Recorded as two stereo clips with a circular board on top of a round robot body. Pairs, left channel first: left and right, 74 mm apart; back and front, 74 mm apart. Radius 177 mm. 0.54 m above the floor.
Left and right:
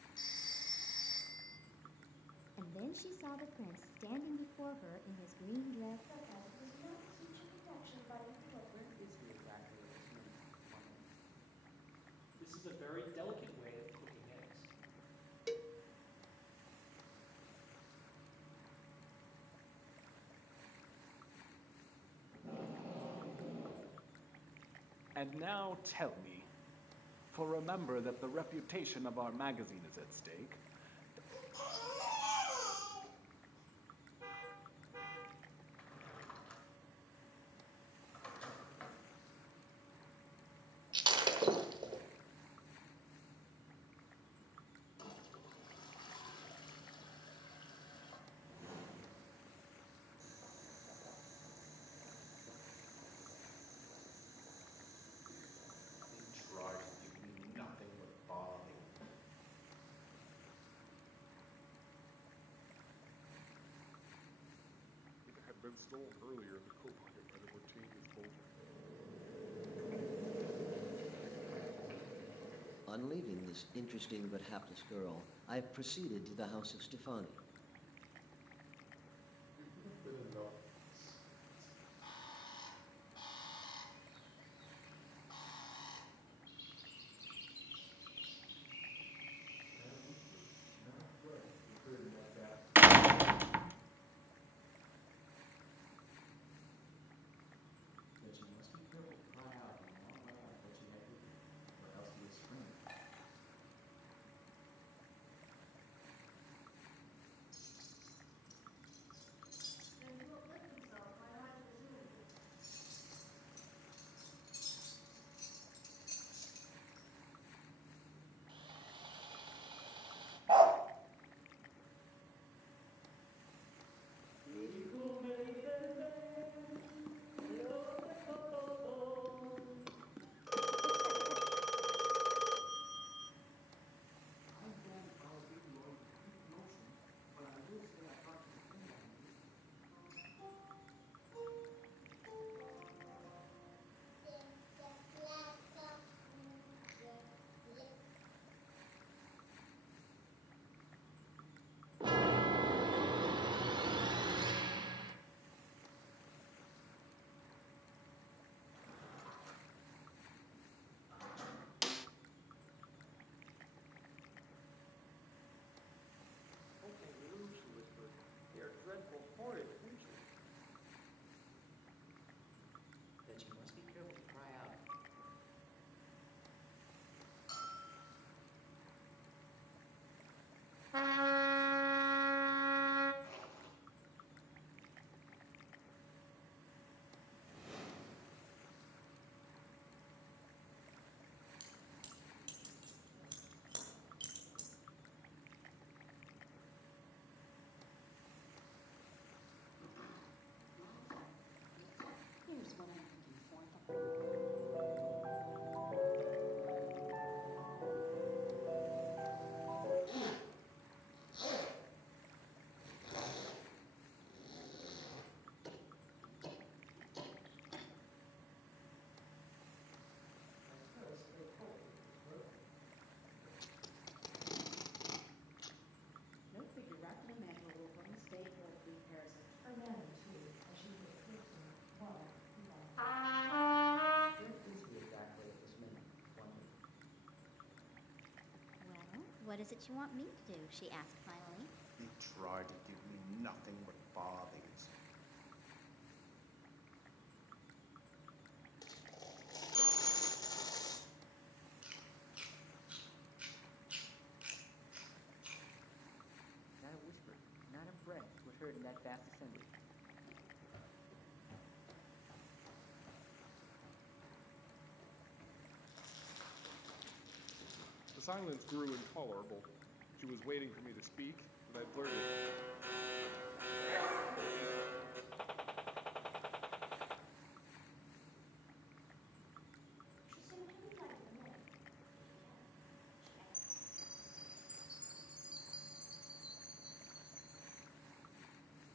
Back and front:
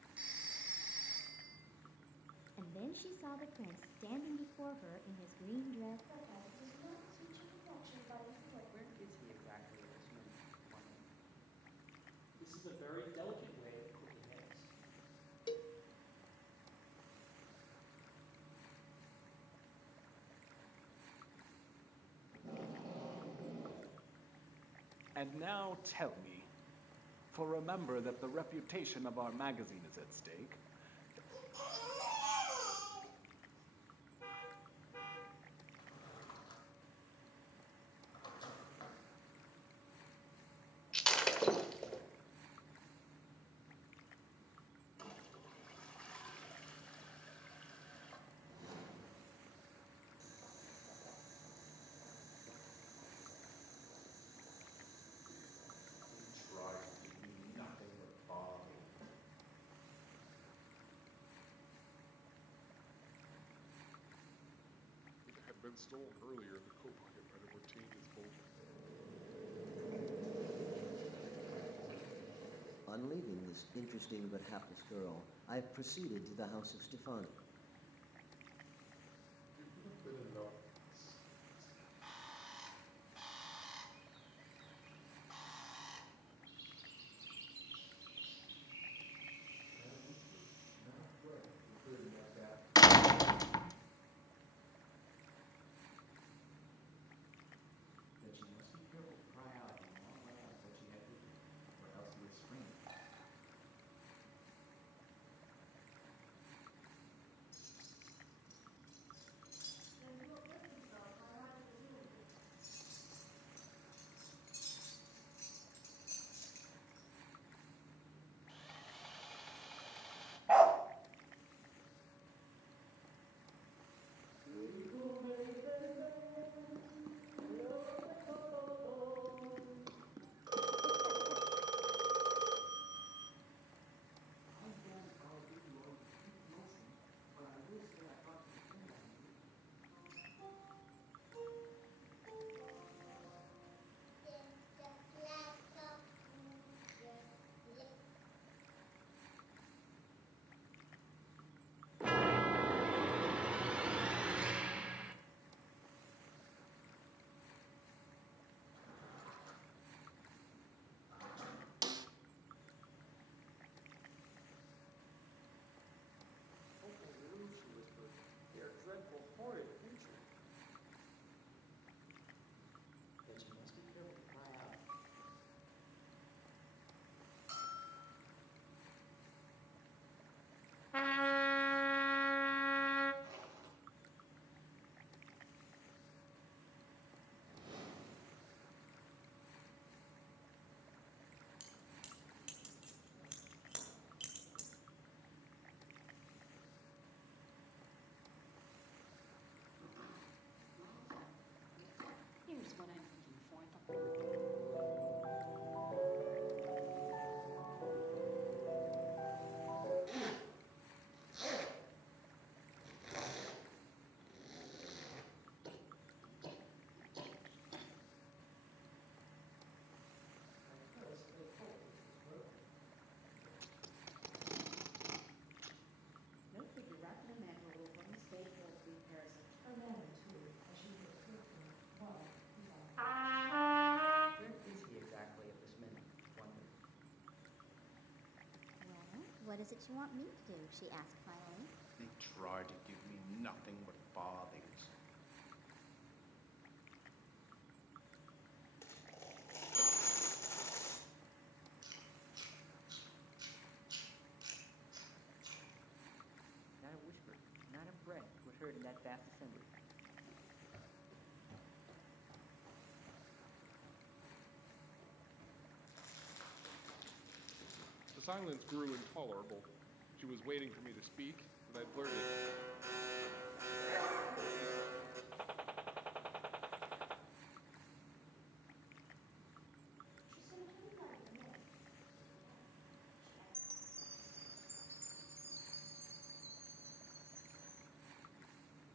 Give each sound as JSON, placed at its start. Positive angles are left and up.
{"t": 0.2, "sound": "a phone ringing", "azimuth_deg": 70, "distance_m": 3.0}
{"t": 2.6, "sound": "a woman speaking", "azimuth_deg": 130, "distance_m": 0.9}
{"t": 6.1, "sound": "a woman speaking", "azimuth_deg": 35, "distance_m": 4.0}
{"t": 8.7, "sound": "a man speaking", "azimuth_deg": -75, "distance_m": 2.5}
{"t": 12.4, "sound": "a man speaking", "azimuth_deg": 150, "distance_m": 2.0}
{"t": 15.5, "sound": "a cowbell", "azimuth_deg": -175, "distance_m": 0.5}
{"t": 22.3, "sound": "tape being pulled", "azimuth_deg": -30, "distance_m": 8.5}
{"t": 25.1, "sound": "a man speaking", "azimuth_deg": -45, "distance_m": 0.9}
{"t": 31.3, "sound": "a baby crying", "azimuth_deg": 45, "distance_m": 7.5}
{"t": 34.2, "sound": "an alarm", "azimuth_deg": -130, "distance_m": 2.5}
{"t": 35.8, "sound": "a drawer", "azimuth_deg": 165, "distance_m": 2.0}
{"t": 40.9, "sound": "breaking glass", "azimuth_deg": -100, "distance_m": 1.2}
{"t": 45.0, "sound": "a toilet flushing", "azimuth_deg": 105, "distance_m": 1.4}
{"t": 48.3, "sound": "a whoosh", "azimuth_deg": -35, "distance_m": 7.5}
{"t": 50.2, "sound": "boiling", "azimuth_deg": -45, "distance_m": 2.0}
{"t": 56.1, "sound": "a man speaking", "azimuth_deg": 155, "distance_m": 3.0}
{"t": 59.0, "sound": "a snare drum", "azimuth_deg": 20, "distance_m": 2.5}
{"t": 65.3, "sound": "a man speaking", "azimuth_deg": -115, "distance_m": 1.0}
{"t": 68.5, "sound": "boiling", "azimuth_deg": -25, "distance_m": 7.5}
{"t": 72.9, "sound": "a man speaking", "azimuth_deg": 170, "distance_m": 1.1}
{"t": 79.6, "sound": "a man speaking", "azimuth_deg": -125, "distance_m": 3.5}
{"t": 81.8, "sound": "a bird", "azimuth_deg": 85, "distance_m": 1.9}
{"t": 86.5, "sound": "a bird", "azimuth_deg": 40, "distance_m": 8.5}
{"t": 89.8, "sound": "a man speaking", "azimuth_deg": 35, "distance_m": 7.5}
{"t": 92.8, "sound": "a door slam", "azimuth_deg": -150, "distance_m": 0.7}
{"t": 98.2, "sound": "a man speaking", "azimuth_deg": 110, "distance_m": 5.0}
{"t": 102.9, "sound": "a clink", "azimuth_deg": 10, "distance_m": 3.0}
{"t": 107.5, "sound": "keys jangling", "azimuth_deg": 120, "distance_m": 6.0}
{"t": 110.0, "sound": "a woman speaking", "azimuth_deg": 20, "distance_m": 7.5}
{"t": 112.3, "sound": "keys jangling", "azimuth_deg": 125, "distance_m": 4.0}
{"t": 118.5, "sound": "sawing", "azimuth_deg": -95, "distance_m": 0.5}
{"t": 120.5, "sound": "a dog barking", "azimuth_deg": -80, "distance_m": 1.1}
{"t": 124.5, "sound": "laughter", "azimuth_deg": -10, "distance_m": 1.0}
{"t": 130.5, "sound": "a phone ringing", "azimuth_deg": 0, "distance_m": 0.7}
{"t": 134.5, "sound": "a man speaking", "azimuth_deg": 30, "distance_m": 6.5}
{"t": 139.9, "sound": "a guitar", "azimuth_deg": 40, "distance_m": 8.5}
{"t": 144.2, "sound": "singing", "azimuth_deg": -100, "distance_m": 3.0}
{"t": 146.8, "sound": "a finger snap", "azimuth_deg": -25, "distance_m": 2.5}
{"t": 152.0, "sound": "a chime", "azimuth_deg": -75, "distance_m": 0.9}
{"t": 158.7, "sound": "a drawer", "azimuth_deg": 5, "distance_m": 6.5}
{"t": 161.8, "sound": "a snare drum", "azimuth_deg": -5, "distance_m": 0.8}
{"t": 166.8, "sound": "a man speaking", "azimuth_deg": -25, "distance_m": 2.0}
{"t": 173.2, "sound": "a man speaking", "azimuth_deg": -170, "distance_m": 2.5}
{"t": 174.9, "sound": "a piano", "azimuth_deg": -45, "distance_m": 0.9}
{"t": 177.5, "sound": "a bell", "azimuth_deg": 55, "distance_m": 5.5}
{"t": 180.9, "sound": "a trumpet", "azimuth_deg": -110, "distance_m": 1.5}
{"t": 183.2, "sound": "crushing", "azimuth_deg": 35, "distance_m": 7.0}
{"t": 187.3, "sound": "a whoosh", "azimuth_deg": -5, "distance_m": 2.5}
{"t": 191.6, "sound": "keys jangling", "azimuth_deg": -80, "distance_m": 2.5}
{"t": 199.8, "sound": "chopping", "azimuth_deg": 40, "distance_m": 8.5}
{"t": 202.5, "sound": "a woman speaking", "azimuth_deg": 85, "distance_m": 1.9}
{"t": 203.9, "sound": "a piano", "azimuth_deg": -140, "distance_m": 2.5}
{"t": 210.1, "sound": "a zipper", "azimuth_deg": 85, "distance_m": 2.0}
{"t": 215.6, "sound": "ticking", "azimuth_deg": 0, "distance_m": 7.5}
{"t": 220.7, "sound": "a man speaking", "azimuth_deg": -40, "distance_m": 5.5}
{"t": 223.6, "sound": "tape being pulled", "azimuth_deg": 55, "distance_m": 0.7}
{"t": 226.5, "sound": "a woman speaking", "azimuth_deg": 45, "distance_m": 1.8}
{"t": 229.6, "sound": "a woman speaking", "azimuth_deg": -15, "distance_m": 5.0}
{"t": 233.0, "sound": "a trumpet", "azimuth_deg": 60, "distance_m": 1.4}
{"t": 234.4, "sound": "a man speaking", "azimuth_deg": 95, "distance_m": 2.5}
{"t": 238.8, "sound": "a woman speaking", "azimuth_deg": 5, "distance_m": 0.8}
{"t": 242.0, "sound": "a man speaking", "azimuth_deg": -115, "distance_m": 1.5}
{"t": 248.8, "sound": "a dropped coin", "azimuth_deg": 125, "distance_m": 1.2}
{"t": 251.8, "sound": "chewing", "azimuth_deg": -15, "distance_m": 3.0}
{"t": 256.8, "sound": "a man speaking", "azimuth_deg": 50, "distance_m": 1.0}
{"t": 260.3, "sound": "running footsteps", "azimuth_deg": 125, "distance_m": 0.7}
{"t": 265.9, "sound": "crumpling", "azimuth_deg": 125, "distance_m": 2.5}
{"t": 268.2, "sound": "a man speaking", "azimuth_deg": 55, "distance_m": 0.8}
{"t": 271.7, "sound": "an alarm", "azimuth_deg": -40, "distance_m": 1.4}
{"t": 275.3, "sound": "a gunshot", "azimuth_deg": 25, "distance_m": 0.9}
{"t": 280.2, "sound": "a woman speaking", "azimuth_deg": -10, "distance_m": 8.0}
{"t": 283.5, "sound": "a chime", "azimuth_deg": -25, "distance_m": 1.3}